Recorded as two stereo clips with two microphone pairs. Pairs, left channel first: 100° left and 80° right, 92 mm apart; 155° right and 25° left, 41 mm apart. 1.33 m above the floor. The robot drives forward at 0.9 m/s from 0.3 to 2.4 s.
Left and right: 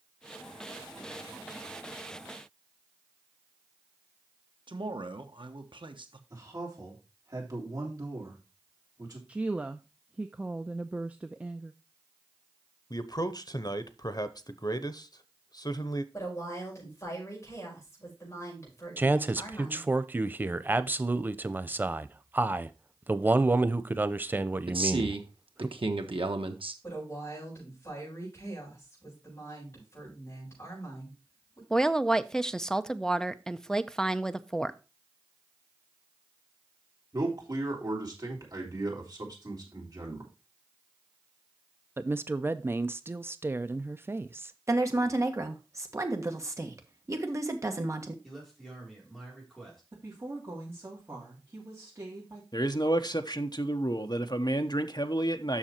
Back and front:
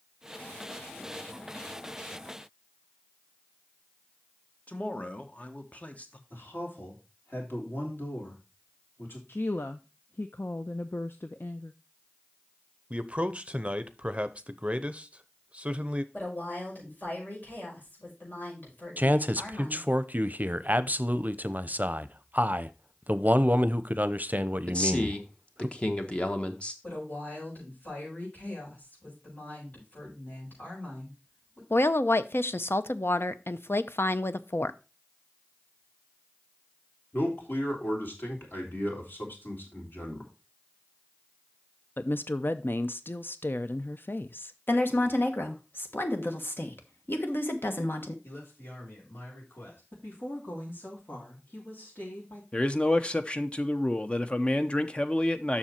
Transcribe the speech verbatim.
Tomorrow I will place the... The hovel had but one door, which was... Sheila, he called in a burst of anger. We approach tonight perhaps the greatest, certainly... But a wild and fiery chaos was the mind of Ferdinand. Chance has pitchforked you here absolutely to my side. I, the one woman who could understand what you mean. See, the king of the elements. But a wild and fiery chaos was the mind of Ferdinand Armine. Boil a whitefish in salted water and flake fine with a fork. No clear or distinct idea of substance in general. But Mister Redmayne still stared in her face. Then there's Montenegro. Splendid little state. You could lose a dozen Monten... He left the army at my request. But before going so far, he was stayed by... There is no exception to the rule that if a man drink heavily at night,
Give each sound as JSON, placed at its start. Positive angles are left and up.
{"t": 4.7, "sound": "a man speaking", "azimuth_deg": -105, "distance_m": 1.2}
{"t": 6.3, "sound": "a man speaking", "azimuth_deg": -135, "distance_m": 3.5}
{"t": 9.3, "sound": "a woman speaking", "azimuth_deg": -150, "distance_m": 0.5}
{"t": 12.9, "sound": "a man speaking", "azimuth_deg": 70, "distance_m": 0.7}
{"t": 16.1, "sound": "a woman speaking", "azimuth_deg": 155, "distance_m": 5.5}
{"t": 19.0, "sound": "a man speaking", "azimuth_deg": -20, "distance_m": 0.6}
{"t": 24.7, "sound": "a man speaking", "azimuth_deg": -100, "distance_m": 1.3}
{"t": 26.8, "sound": "a woman speaking", "azimuth_deg": 155, "distance_m": 6.0}
{"t": 31.7, "sound": "a woman speaking", "azimuth_deg": -170, "distance_m": 0.5}
{"t": 37.1, "sound": "a man speaking", "azimuth_deg": -130, "distance_m": 3.5}
{"t": 42.0, "sound": "a woman speaking", "azimuth_deg": -140, "distance_m": 0.5}
{"t": 44.7, "sound": "a woman speaking", "azimuth_deg": -135, "distance_m": 1.4}
{"t": 48.2, "sound": "a man speaking", "azimuth_deg": -170, "distance_m": 3.5}
{"t": 49.9, "sound": "a woman speaking", "azimuth_deg": -140, "distance_m": 3.0}
{"t": 52.5, "sound": "a man speaking", "azimuth_deg": 140, "distance_m": 0.8}